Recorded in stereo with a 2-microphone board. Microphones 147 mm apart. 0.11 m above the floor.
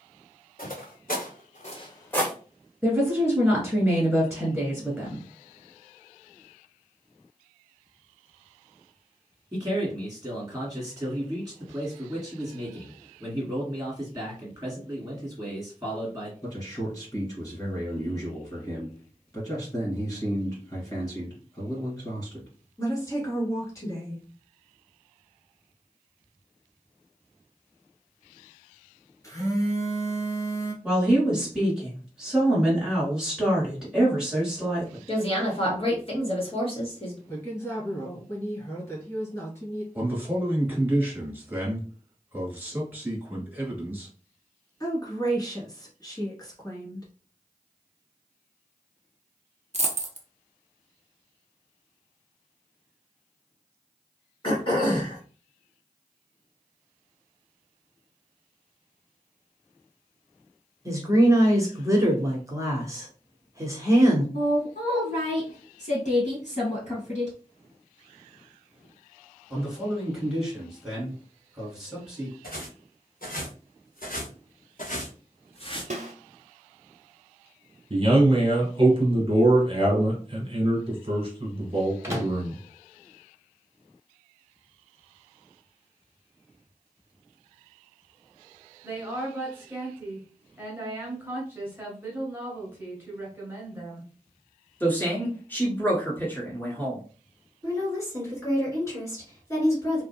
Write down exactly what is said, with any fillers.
Their visitors were not to remain above ten days with them. He carried me, still unconscious, till he reached the place for which he was making, when he rolled me off his back and presently went his ways, followed by... Such a short speech was very unusual for him, but just then he seemed, I fancied, a little exhausted. Let us take our walk today. While he was speaking, Solomon Owl started ever so slightly. Josiana thought great things of his horses. His... But Genzaburo, when he heard that he was not to meet... On the following conditions, then, of subsequent evidence... Oh, gracious, she exclaimed. His green eyes glittered like glass. His hand... Oh, all right, said Davy, somewhat comforted. On the following conditions, then, of subsequent... The young man opened the door of adamant and entered the first of the vaulted room. They are but scanty, and I am conscious have little novelty to recommend them. So saying, she broke her pitcher and went home. Bruno listened with greater interest than his brother.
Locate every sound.
0.6 s footsteps: 80° left, 1.9 m; by 2.4 s centre (ahead or behind), 1.2 m
2.8 s a woman speaking: 5° right (ahead or behind), 1.2 m
9.5 s a man speaking: 15° right (ahead or behind), 1.7 m
16.4 s a man speaking: 25° left (ahead or behind), 1.9 m
22.8 s a woman speaking: 20° left (ahead or behind), 1.6 m
29.2 s a phone buzzing: 20° left (ahead or behind), 1.0 m
30.8 s a woman speaking: 5° right (ahead or behind), 1.5 m
35.1 s a woman speaking: 40° left (ahead or behind), 1.6 m
37.3 s a woman speaking: 20° left (ahead or behind), 1.7 m
40.0 s a man speaking: 15° right (ahead or behind), 1.3 m
44.8 s a woman speaking: 25° left (ahead or behind), 1.2 m
49.7 s a dropped coin: 50° right (ahead or behind), 0.5 m
54.4 s throat clearing: 35° left (ahead or behind), 2.0 m
60.9 s a woman speaking: 20° right (ahead or behind), 1.1 m
64.3 s a woman speaking: 55° left (ahead or behind), 2.0 m
69.5 s a man speaking: 5° right (ahead or behind), 1.7 m
72.4 s footsteps: 85° left, 2.0 m; by 75.9 s 30° left (ahead or behind), 0.7 m
75.9 s a snare drum: 55° right (ahead or behind), 0.8 m
77.9 s a man speaking: 35° right (ahead or behind), 1.3 m
82.0 s a microwave: 20° right (ahead or behind), 0.9 m
88.8 s a woman speaking: 15° right (ahead or behind), 1.3 m
94.8 s a man speaking: 10° left (ahead or behind), 1.4 m
97.6 s a woman speaking: 20° left (ahead or behind), 1.8 m